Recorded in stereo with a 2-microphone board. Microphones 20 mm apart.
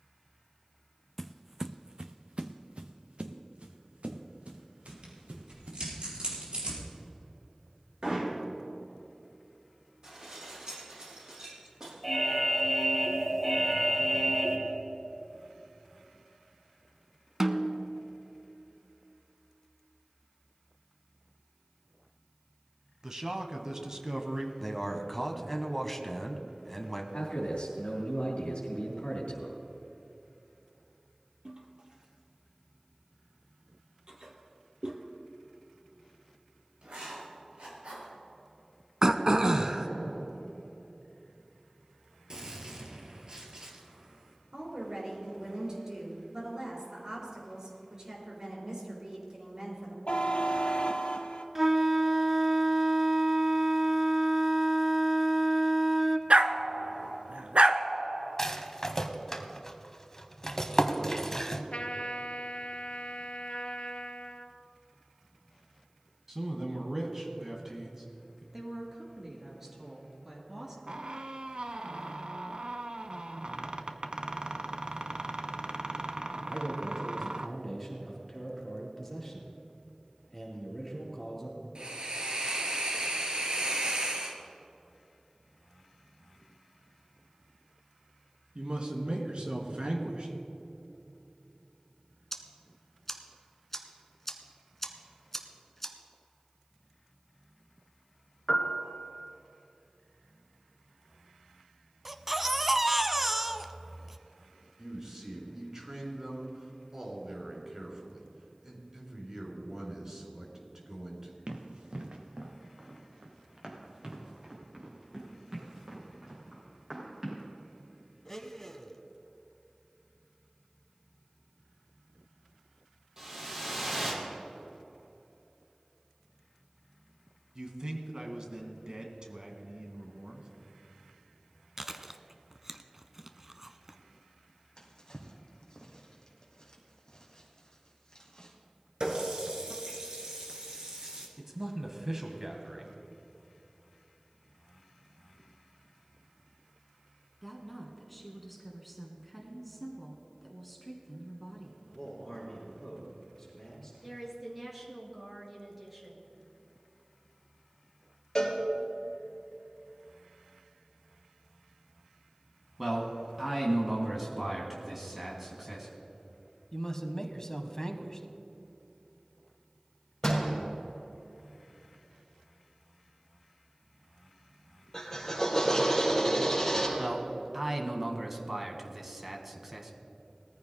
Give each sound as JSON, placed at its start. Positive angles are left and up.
{"t": 1.2, "sound": "footsteps", "side_deg": 5, "distance_m": 0.7}
{"t": 4.9, "sound": "tearing paper", "side_deg": -50, "distance_m": 4.5}
{"t": 8.0, "sound": "hammering", "side_deg": -40, "distance_m": 3.0}
{"t": 10.0, "sound": "dishes clattering", "side_deg": -35, "distance_m": 5.0}
{"t": 12.0, "sound": "an alarm", "side_deg": 10, "distance_m": 1.5}
{"t": 17.4, "sound": "a snare drum", "side_deg": -20, "distance_m": 0.8}
{"t": 23.0, "sound": "a man speaking", "side_deg": -30, "distance_m": 1.0}
{"t": 24.6, "sound": "a man speaking", "side_deg": 15, "distance_m": 1.2}
{"t": 27.1, "sound": "a man speaking", "side_deg": 60, "distance_m": 3.0}
{"t": 31.4, "sound": "a toilet flushing", "side_deg": -35, "distance_m": 1.8}
{"t": 36.8, "sound": "writing", "side_deg": -70, "distance_m": 5.0}
{"t": 39.0, "sound": "throat clearing", "side_deg": -35, "distance_m": 0.7}
{"t": 42.3, "sound": "a gunshot", "side_deg": -35, "distance_m": 1.6}
{"t": 44.5, "sound": "a woman speaking", "side_deg": -35, "distance_m": 4.0}
{"t": 50.1, "sound": "a buzzer", "side_deg": 65, "distance_m": 1.1}
{"t": 51.5, "sound": "a flute", "side_deg": -15, "distance_m": 0.6}
{"t": 56.3, "sound": "a dog barking", "side_deg": -70, "distance_m": 0.8}
{"t": 58.4, "sound": "a rattle", "side_deg": 20, "distance_m": 0.9}
{"t": 61.7, "sound": "a trumpet", "side_deg": 70, "distance_m": 0.5}
{"t": 66.3, "sound": "a man speaking", "side_deg": -15, "distance_m": 1.5}
{"t": 68.5, "sound": "a woman speaking", "side_deg": -15, "distance_m": 3.0}
{"t": 70.9, "sound": "a squeak", "side_deg": -45, "distance_m": 0.6}
{"t": 76.5, "sound": "a man speaking", "side_deg": 5, "distance_m": 3.5}
{"t": 81.8, "sound": "a hiss", "side_deg": -50, "distance_m": 2.0}
{"t": 88.5, "sound": "a man speaking", "side_deg": -55, "distance_m": 2.5}
{"t": 92.3, "sound": "ticking", "side_deg": 10, "distance_m": 1.1}
{"t": 98.5, "sound": "a piano", "side_deg": 35, "distance_m": 1.4}
{"t": 102.0, "sound": "a baby crying", "side_deg": -5, "distance_m": 0.6}
{"t": 104.8, "sound": "a man speaking", "side_deg": -25, "distance_m": 3.0}
{"t": 111.5, "sound": "running footsteps", "side_deg": -60, "distance_m": 1.8}
{"t": 118.2, "sound": "a blender", "side_deg": 20, "distance_m": 0.8}
{"t": 123.2, "sound": "a whoosh", "side_deg": -25, "distance_m": 3.5}
{"t": 127.5, "sound": "a man speaking", "side_deg": -40, "distance_m": 1.6}
{"t": 131.8, "sound": "chewing", "side_deg": -20, "distance_m": 0.7}
{"t": 134.8, "sound": "a drawer", "side_deg": 35, "distance_m": 2.5}
{"t": 139.0, "sound": "a running tap", "side_deg": -40, "distance_m": 2.0}
{"t": 141.4, "sound": "a man speaking", "side_deg": -20, "distance_m": 1.1}
{"t": 147.4, "sound": "a woman speaking", "side_deg": 5, "distance_m": 1.8}
{"t": 151.8, "sound": "a man speaking", "side_deg": 15, "distance_m": 4.0}
{"t": 154.0, "sound": "a woman speaking", "side_deg": -10, "distance_m": 3.0}
{"t": 158.3, "sound": "a cowbell", "side_deg": 30, "distance_m": 3.0}
{"t": 162.8, "sound": "a man speaking", "side_deg": -15, "distance_m": 1.7}
{"t": 166.7, "sound": "a man speaking", "side_deg": 30, "distance_m": 1.1}
{"t": 170.2, "sound": "a door slam", "side_deg": 20, "distance_m": 4.5}
{"t": 174.9, "sound": "a drill", "side_deg": 20, "distance_m": 2.5}
{"t": 177.0, "sound": "a man speaking", "side_deg": -15, "distance_m": 1.4}